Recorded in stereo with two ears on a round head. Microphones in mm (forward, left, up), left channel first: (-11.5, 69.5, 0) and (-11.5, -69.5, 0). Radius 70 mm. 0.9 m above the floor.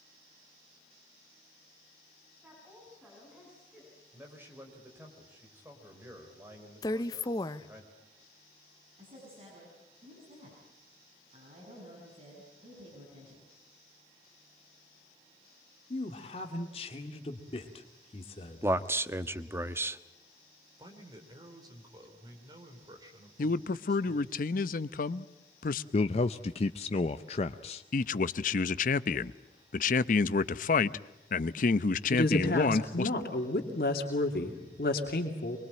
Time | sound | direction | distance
2.4 | a woman speaking | 5° right (ahead or behind) | 7.5 m
4.1 | a man speaking | 15° right (ahead or behind) | 4.5 m
6.8 | a woman speaking | 25° left (ahead or behind) | 0.9 m
9.0 | a woman speaking | 40° right (ahead or behind) | 7.5 m
15.9 | a man speaking | 40° left (ahead or behind) | 1.9 m
18.6 | a man speaking | 15° right (ahead or behind) | 1.2 m
20.8 | a man speaking | 25° right (ahead or behind) | 4 m
23.4 | a man speaking | 65° left (ahead or behind) | 0.8 m
25.9 | a man speaking | 45° left (ahead or behind) | 0.7 m
27.9 | a man speaking | 60° left (ahead or behind) | 0.8 m
32.1 | a woman speaking | 65° left (ahead or behind) | 2.5 m